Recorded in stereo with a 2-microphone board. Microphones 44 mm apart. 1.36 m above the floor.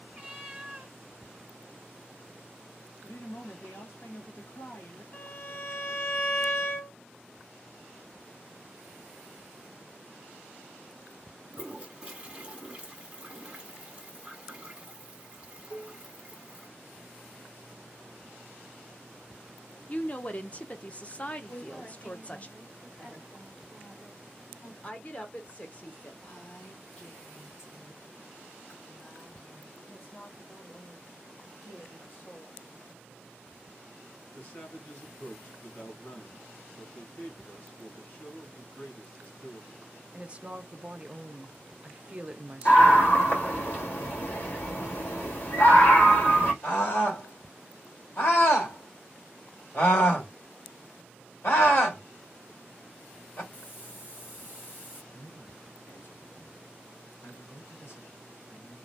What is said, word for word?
In a moment, the offspring of the cry. You know what antipathy society feels towards such. I get up at six, he said. The savages approached without running, but they favored us with a show of the greatest hostility. And it's not the body only. I feel it in my soul. Ah! Ah! Ah! Ah!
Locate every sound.
0.1 s a cat meowing: 5° right (ahead or behind), 1.1 m
3.0 s a woman speaking: 60° left (ahead or behind), 1.3 m
5.1 s a violin: 60° left (ahead or behind), 1.0 m
11.5 s a toilet flushing: 20° right (ahead or behind), 0.9 m
15.7 s dishes clattering: 65° left (ahead or behind), 2 m
19.9 s a woman speaking: 30° left (ahead or behind), 0.6 m
21.5 s a woman speaking: 85° left, 1.4 m
24.8 s a woman speaking: 30° left (ahead or behind), 0.7 m
26.2 s a woman speaking: 55° left (ahead or behind), 1.4 m
29.9 s a woman speaking: 40° left (ahead or behind), 2.5 m
34.3 s a man speaking: 40° left (ahead or behind), 1.5 m
40.1 s a woman speaking: 25° right (ahead or behind), 0.6 m
42.6 s a scream: 55° left (ahead or behind), 2 m
46.6 s a scream: 55° left (ahead or behind), 2.5 m
53.5 s a hiss: 50° left (ahead or behind), 1.5 m
55.1 s a man speaking: 70° left (ahead or behind), 1.2 m